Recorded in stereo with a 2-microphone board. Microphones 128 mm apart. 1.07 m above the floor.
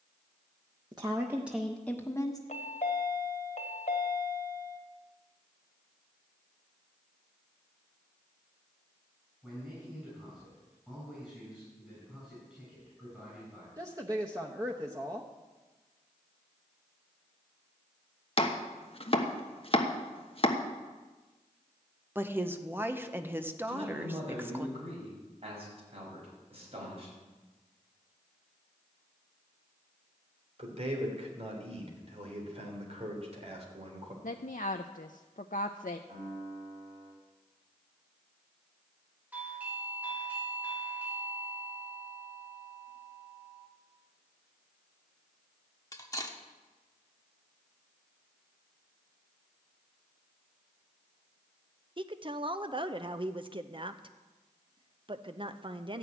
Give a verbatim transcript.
The tower contained implements When making a deposit, always use the deposit ticket provided by Just the biggest on Earth is all. But his wife and his daughters exclaimed, asked Albert, astonished. But David could not eat until he had found the courage to ask one question. Let me out of this, for God's sake. He could tell all about it, how he was kidnapped, but could not find any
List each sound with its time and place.
0.9 s a woman speaking: 35° right (ahead or behind), 0.8 m; by 2.4 s 30° left (ahead or behind), 1.0 m
2.5 s a chime: 60° left (ahead or behind), 1.5 m
9.4 s a man speaking: 10° right (ahead or behind), 6.5 m
13.8 s a woman speaking: 25° right (ahead or behind), 0.9 m
18.4 s chopping: 45° left (ahead or behind), 1.1 m
22.1 s a woman speaking: 15° right (ahead or behind), 0.8 m
23.7 s a man speaking: 45° right (ahead or behind), 6.5 m
30.6 s a man speaking: 50° right (ahead or behind), 3.5 m
34.2 s a woman speaking: 75° left (ahead or behind), 0.6 m
36.1 s a piano: 65° right (ahead or behind), 4 m
39.3 s a doorbell: 10° right (ahead or behind), 1.8 m
45.9 s cutlery clinking: 25° left (ahead or behind), 1.2 m
52.0 s a woman speaking: 40° right (ahead or behind), 0.7 m